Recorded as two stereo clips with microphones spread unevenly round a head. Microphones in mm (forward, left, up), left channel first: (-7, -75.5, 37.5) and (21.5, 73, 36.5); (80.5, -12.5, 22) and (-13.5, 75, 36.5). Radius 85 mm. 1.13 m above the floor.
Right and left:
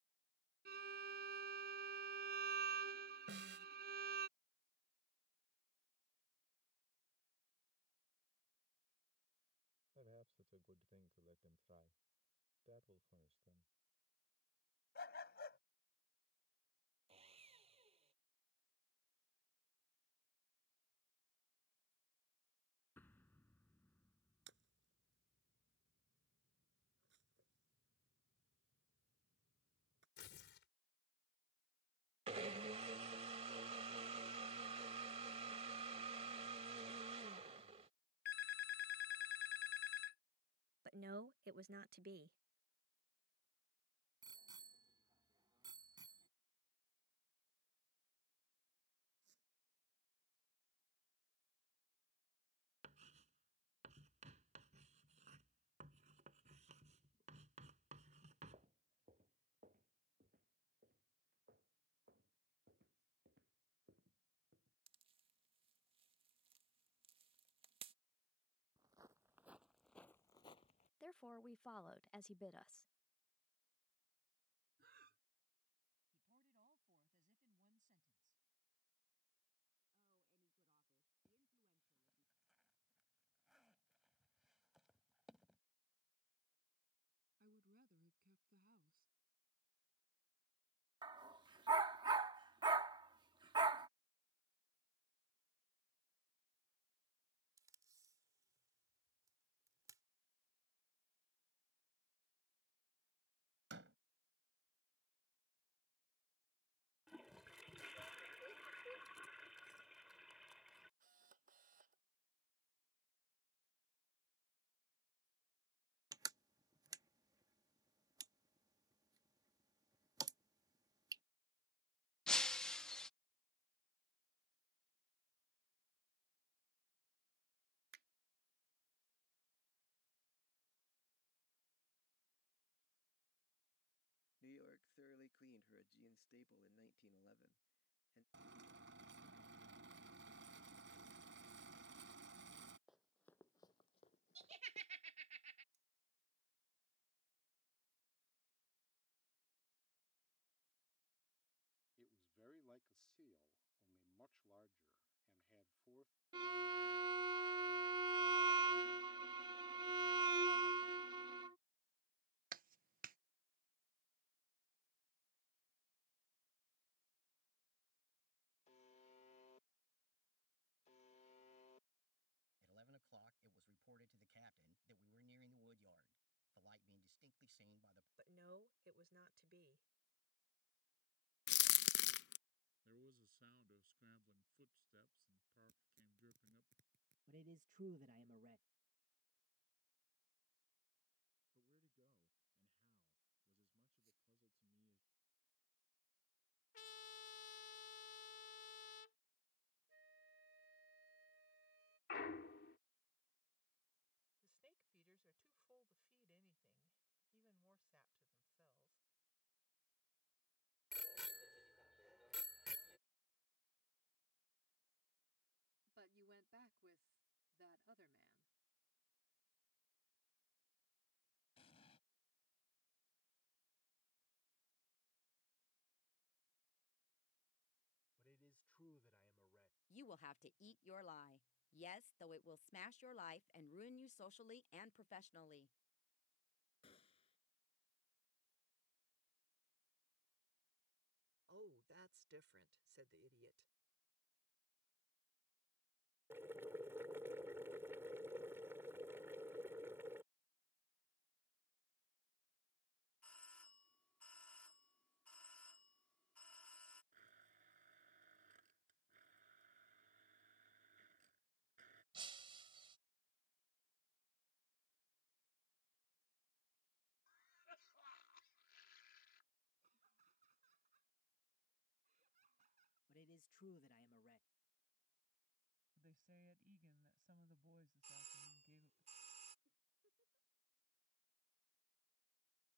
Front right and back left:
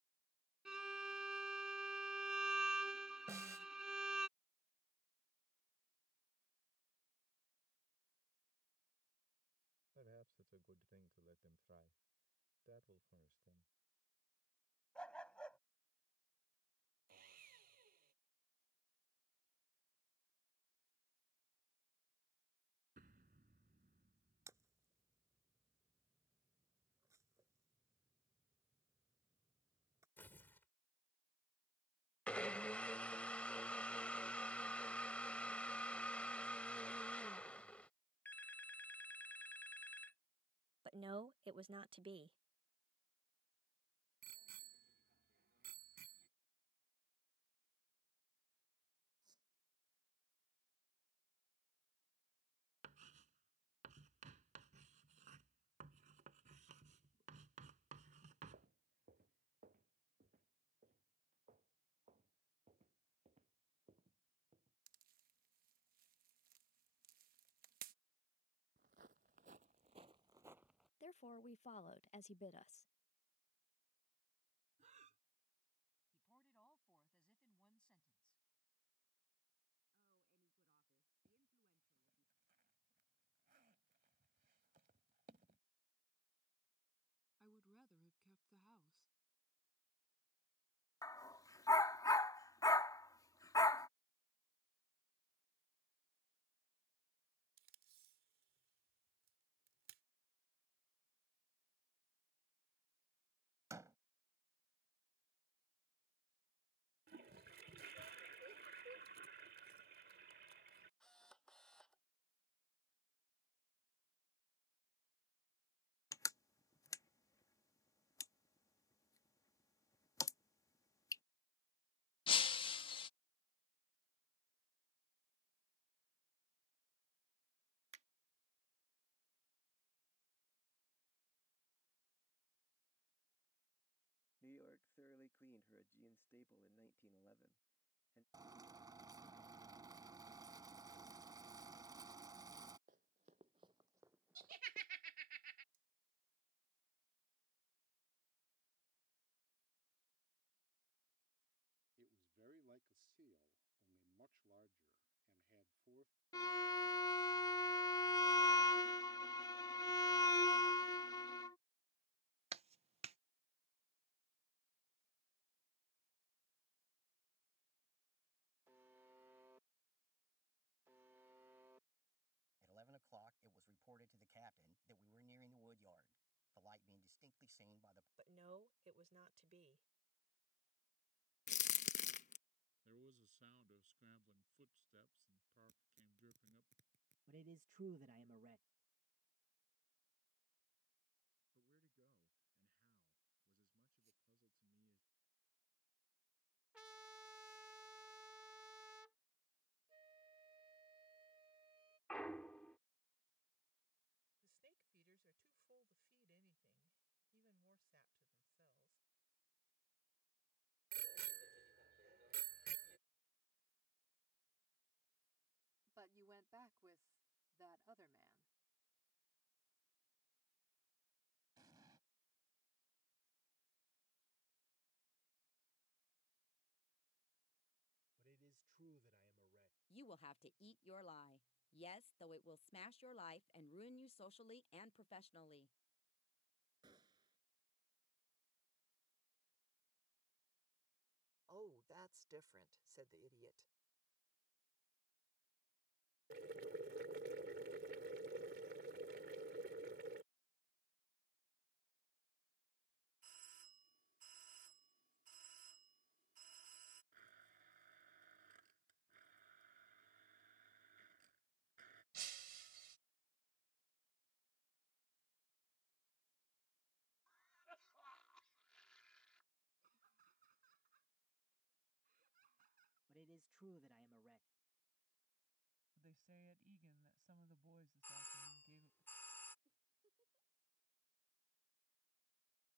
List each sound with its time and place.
0.7 s a violin: 55° left
3.3 s a snare drum: 75° left
9.9 s a man speaking: 130° left
14.9 s a dog barking: 130° right
17.1 s sawing: 135° left
23.0 s an explosion: straight behind
24.5 s a splash: 75° left
30.2 s tearing paper: 125° right
32.3 s a blender: 40° left
38.2 s a phone ringing: 125° right
40.9 s a woman speaking: 85° left
44.2 s a bicycle bell: 145° left
49.2 s a squeak: 80° left
52.8 s writing: 125° left
58.5 s footsteps: 135° left; by 64.8 s 95° left
64.9 s a pop: 135° left
68.8 s footsteps: 145° left; by 70.9 s 135° right
71.0 s a woman speaking: 15° right
74.8 s breathing: 110° left
76.1 s a woman speaking: 40° left
79.9 s a woman speaking: 135° left
81.2 s a zipper: 165° left
87.4 s a woman speaking: 50° left
91.0 s a dog barking: 20° left
97.6 s tape being pulled: 150° left
103.7 s a door slam: 70° left
107.1 s a toilet flushing: 165° left
111.0 s a camera shutter: 45° left
116.1 s crushing: 20° left
122.3 s breaking glass: 20° right
127.9 s a finger snap: 105° left
134.4 s a man speaking: 120° right
138.3 s a drill: 75° left
142.9 s running footsteps: 165° left; by 144.9 s 135° right
144.3 s laughter: 125° left
145.7 s cutlery clinking: 125° left
152.0 s a man speaking: 175° left
156.3 s a violin: 20° left
162.5 s a clap: 100° left
168.7 s a buzzer: 145° right
172.6 s a man speaking: 70° left
178.2 s a woman speaking: 105° left
181.5 s a crack: 90° right
182.8 s a man speaking: 115° left
185.7 s tearing paper: 115° left
187.3 s a man speaking: 115° left
191.5 s a man speaking: 130° left
194.0 s a squeak: 105° left
196.7 s a trumpet: 140° right
199.9 s a flute: 90° left
202.1 s a clunk: 130° right
204.4 s a woman speaking: 160° left
210.9 s a bicycle bell: 165° left
215.9 s a woman speaking: 70° left
221.6 s an explosion: 155° right
228.2 s a man speaking: 175° left
229.9 s a woman speaking: 70° right
236.8 s a gunshot: 160° right
241.5 s a woman speaking: 75° left
246.3 s boiling: 155° left
253.2 s a doorbell: 175° left
257.1 s a blender: 120° left
262.1 s breaking glass: 140° left
267.3 s a cough: 130° right
269.8 s laughter: 125° left
273.1 s a man speaking: 135° right
276.0 s a woman speaking: 120° left
278.0 s a doorbell: 30° left
279.6 s a giggle: 85° left